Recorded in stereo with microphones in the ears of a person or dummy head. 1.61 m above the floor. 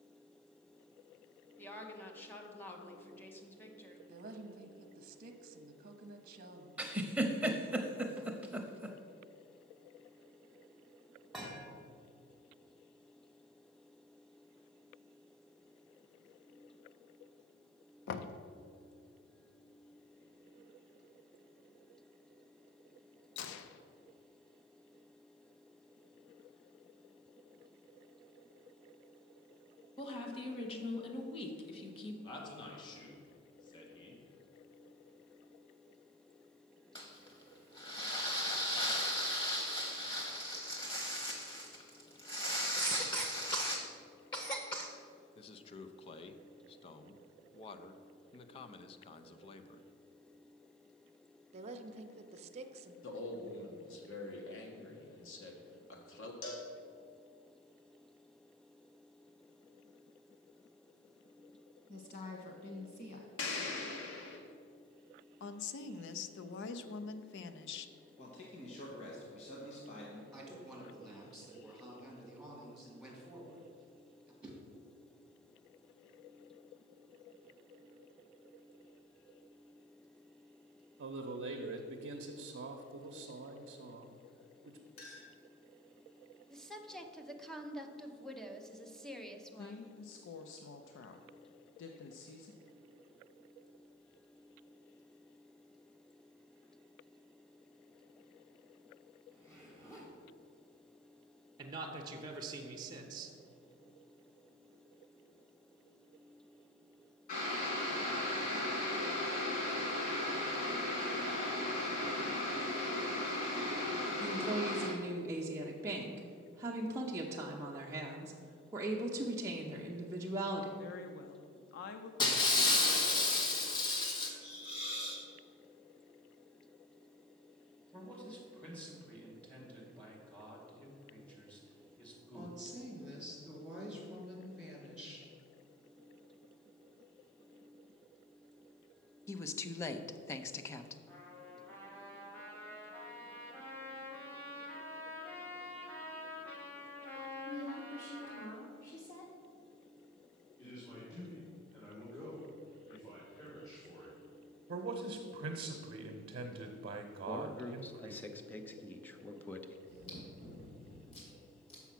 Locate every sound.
1.6 s a woman speaking: 15° left (ahead or behind), 1.0 m
4.1 s a woman speaking: 55° right (ahead or behind), 0.8 m
6.8 s a giggle: 10° right (ahead or behind), 0.6 m
11.3 s a thud: centre (ahead or behind), 1.9 m
18.1 s knocking: 65° left (ahead or behind), 0.5 m
23.4 s a gunshot: 75° left (ahead or behind), 0.5 m
30.0 s a woman speaking: 35° left (ahead or behind), 1.3 m
32.2 s a man speaking: 30° left (ahead or behind), 1.3 m
37.0 s crumpling: 35° left (ahead or behind), 0.9 m
42.8 s a cough: 30° left (ahead or behind), 0.7 m
45.4 s a man speaking: 35° left (ahead or behind), 0.6 m
51.5 s a woman speaking: 40° right (ahead or behind), 0.7 m
53.0 s a man speaking: 85° left, 1.5 m
56.4 s a cowbell: 80° left, 1.6 m
61.9 s a woman speaking: 50° left (ahead or behind), 1.3 m
63.4 s an explosion: 90° left, 1.0 m
65.4 s a woman speaking: 70° left (ahead or behind), 0.6 m
68.2 s a man speaking: 40° left (ahead or behind), 1.4 m
70.3 s a man speaking: centre (ahead or behind), 3 m
74.4 s a whoosh: 5° right (ahead or behind), 2.0 m
81.0 s a man speaking: 70° right (ahead or behind), 0.7 m
85.0 s a clink: 65° left (ahead or behind), 2 m
86.5 s a woman speaking: 5° left (ahead or behind), 0.8 m
89.5 s a woman speaking: 75° left (ahead or behind), 0.5 m
99.3 s a zipper: 20° left (ahead or behind), 3 m
101.6 s a man speaking: 25° right (ahead or behind), 0.8 m
107.3 s boiling: 60° left (ahead or behind), 2 m
114.2 s a woman speaking: 20° right (ahead or behind), 0.6 m
120.8 s a woman speaking: 65° left (ahead or behind), 0.5 m
122.2 s breaking glass: 30° left (ahead or behind), 1.4 m
124.4 s a hiss: 70° left (ahead or behind), 3 m
127.9 s a man speaking: 10° left (ahead or behind), 2.5 m
132.3 s a woman speaking: centre (ahead or behind), 3 m
139.3 s a woman speaking: 15° left (ahead or behind), 0.6 m
141.1 s a trumpet: 15° left (ahead or behind), 1.8 m
147.5 s a woman speaking: 60° left (ahead or behind), 1.0 m
150.6 s a man speaking: 20° left (ahead or behind), 3 m
154.7 s a man speaking: 60° right (ahead or behind), 0.8 m
157.3 s a man speaking: 10° left (ahead or behind), 0.6 m
159.9 s chewing: 40° left (ahead or behind), 2.5 m